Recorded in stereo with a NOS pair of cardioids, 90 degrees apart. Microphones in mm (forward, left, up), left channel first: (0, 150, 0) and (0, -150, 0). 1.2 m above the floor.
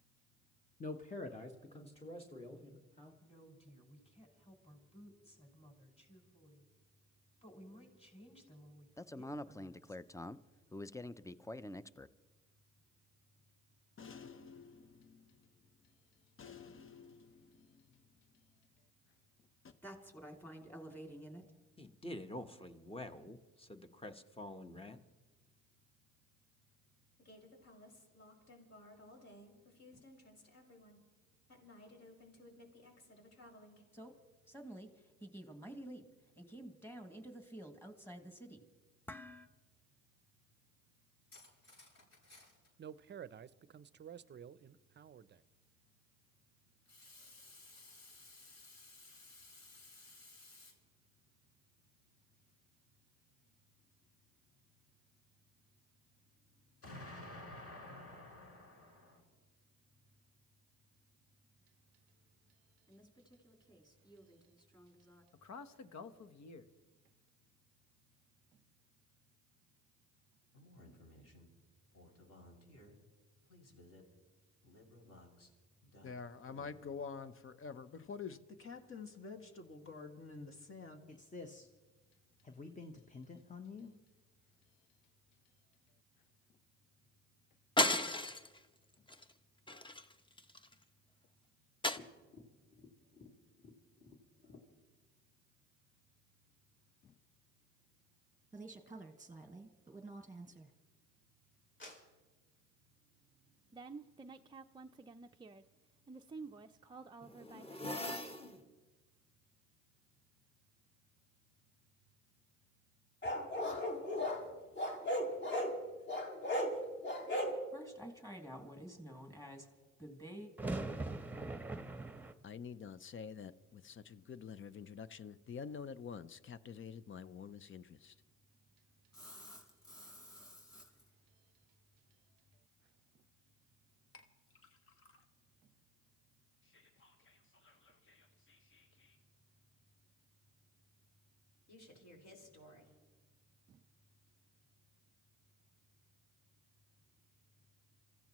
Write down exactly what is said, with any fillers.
No paradise becomes terrestrial without... No, dear, we can't help our boots, said Mother cheerfully. But we might change them when we... That's a monoplane, declared Tom, who was getting to be quite an expert. That's what I find elevating in it. He did it awfully well, said the crestfallen rat. The gate of the palace, locked and barred all day, refused entrance to everyone. At night it opened to admit the exit of a traveling... So, suddenly, he gave a mighty leap and came down into the field outside the city. No paradise becomes terrestrial in our day. In this particular case, yielding to his strong desire. Across the gulf of years. For more information, or to volunteer, please visit LibriVox dot org. There, I might go on forever, but what is... The captain's vegetable garden in the sand. It's this. Have we been dependent on you? Alicia colored slightly, but would not answer. Then the nightcap once again appeared, and the same voice called Oliver by name. First, I tried out what is known as the Bay... I need not say that, with such a good letter of introduction, the unknown at once captivated my warmest interest. You should hear his story.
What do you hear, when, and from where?
0.8 s a man speaking: 30° left, 0.8 m; by 3.1 s 15° left, 2.5 m
3.2 s a woman speaking: 20° left, 5.5 m
9.0 s a man speaking: 10° left, 0.5 m
14.0 s a rattle: 45° left, 0.9 m
19.8 s a woman speaking: 5° left, 3 m
21.8 s a man speaking: 20° left, 1.2 m
27.2 s a woman speaking: 55° left, 5.5 m
33.9 s a woman speaking: 10° left, 2 m
39.1 s dishes clattering: 5° left, 0.9 m
41.3 s cutlery clinking: 60° left, 10 m
42.8 s a man speaking: 35° right, 0.6 m
46.9 s a running tap: 60° left, 9.5 m
56.8 s an explosion: 55° left, 9 m
62.9 s a woman speaking: 15° left, 4.5 m
65.3 s a man speaking: 65° left, 1.2 m
70.5 s a man speaking: 55° left, 6.5 m
76.0 s a man speaking: 45° left, 0.8 m
78.5 s a woman speaking: 45° left, 2 m
81.1 s a man speaking: 25° left, 1.1 m
87.8 s breaking glass: 15° left, 0.8 m
92.0 s tapping: 30° left, 3 m
98.5 s a woman speaking: 10° right, 1.5 m
101.8 s a clap: 40° left, 4 m
103.7 s a woman speaking: 15° right, 0.5 m
107.2 s a zipper: 20° left, 1.7 m
113.2 s a dog barking: 40° left, 3.5 m
117.7 s a woman speaking: 10° left, 2.5 m
120.6 s a crack: 5° right, 1.1 m
122.4 s a man speaking: 40° left, 0.6 m
129.1 s a splash: 10° left, 4 m
134.1 s a clink: 45° left, 1.5 m
136.6 s whispering: 40° left, 1.4 m
141.7 s a woman speaking: 60° left, 5 m